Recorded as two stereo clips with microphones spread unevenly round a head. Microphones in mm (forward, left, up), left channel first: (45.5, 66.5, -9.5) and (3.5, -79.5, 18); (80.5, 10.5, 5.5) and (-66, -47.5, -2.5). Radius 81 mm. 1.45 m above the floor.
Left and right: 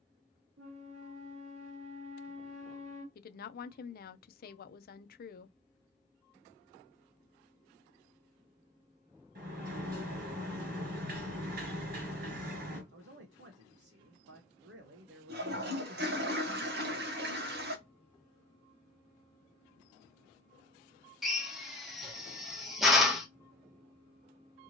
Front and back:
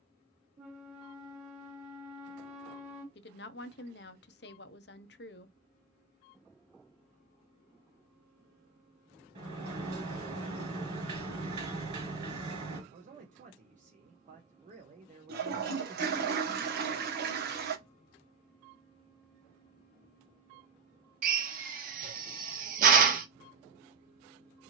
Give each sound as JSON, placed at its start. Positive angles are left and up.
{"t": 0.6, "sound": "a flute", "azimuth_deg": -120, "distance_m": 1.9}
{"t": 3.1, "sound": "a woman speaking", "azimuth_deg": 50, "distance_m": 0.6}
{"t": 9.3, "sound": "a sliding door", "azimuth_deg": -110, "distance_m": 3.5}
{"t": 12.9, "sound": "a man speaking", "azimuth_deg": -115, "distance_m": 1.0}
{"t": 15.3, "sound": "a toilet flushing", "azimuth_deg": -135, "distance_m": 1.0}
{"t": 21.2, "sound": "a drill", "azimuth_deg": 175, "distance_m": 0.8}